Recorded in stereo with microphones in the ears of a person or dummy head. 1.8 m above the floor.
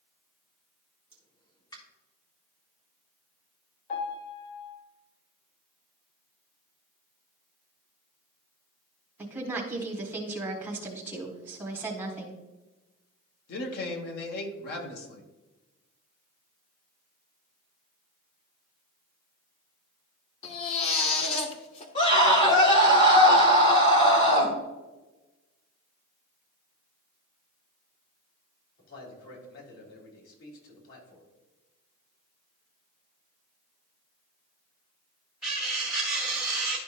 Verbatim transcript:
I could not give you the things you are accustomed to, so I said nothing. Dinner came, and they ate ravenously. Apply the correct method of everyday speech to the platform.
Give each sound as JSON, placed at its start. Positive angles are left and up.
{"t": 1.1, "sound": "a pop", "side_deg": 25, "distance_m": 1.4}
{"t": 3.9, "sound": "a piano", "side_deg": 60, "distance_m": 3.5}
{"t": 9.2, "sound": "a woman speaking", "side_deg": -10, "distance_m": 1.7}
{"t": 13.5, "sound": "a man speaking", "side_deg": 60, "distance_m": 1.6}
{"t": 20.4, "sound": "a baby crying", "side_deg": 35, "distance_m": 1.4}
{"t": 21.9, "sound": "a scream", "side_deg": 35, "distance_m": 2.0}
{"t": 28.8, "sound": "a man speaking", "side_deg": 70, "distance_m": 4.0}
{"t": 35.4, "sound": "cutlery clinking", "side_deg": 0, "distance_m": 1.9}